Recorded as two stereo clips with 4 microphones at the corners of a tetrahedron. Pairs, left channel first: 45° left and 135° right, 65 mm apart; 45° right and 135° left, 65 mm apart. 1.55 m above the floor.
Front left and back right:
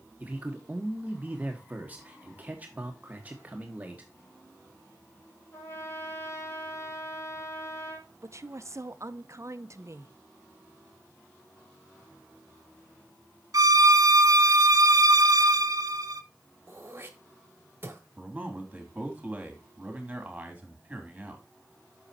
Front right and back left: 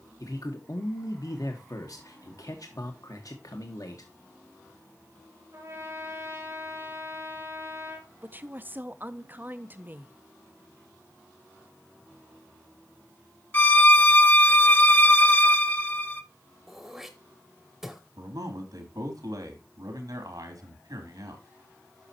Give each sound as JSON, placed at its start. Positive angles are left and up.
{"t": 0.2, "sound": "a man speaking", "azimuth_deg": -70, "distance_m": 1.2}
{"t": 5.5, "sound": "a trumpet", "azimuth_deg": 95, "distance_m": 6.0}
{"t": 8.2, "sound": "a woman speaking", "azimuth_deg": -170, "distance_m": 0.7}
{"t": 13.5, "sound": "a violin", "azimuth_deg": -105, "distance_m": 0.8}
{"t": 16.7, "sound": "throat clearing", "azimuth_deg": -145, "distance_m": 1.6}
{"t": 18.2, "sound": "a man speaking", "azimuth_deg": 155, "distance_m": 3.0}